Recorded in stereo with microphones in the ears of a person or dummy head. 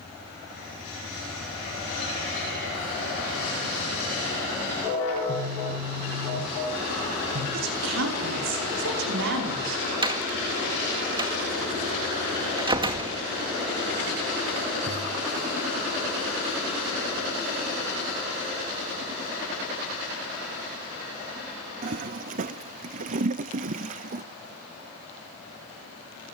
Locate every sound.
5.1 s a phone buzzing: 55° right (ahead or behind), 5.5 m
7.5 s a woman speaking: 70° right (ahead or behind), 5 m
10.0 s a door slam: 25° right (ahead or behind), 2.0 m
14.9 s tapping: 35° right (ahead or behind), 2 m
21.8 s a toilet flushing: 40° right (ahead or behind), 0.5 m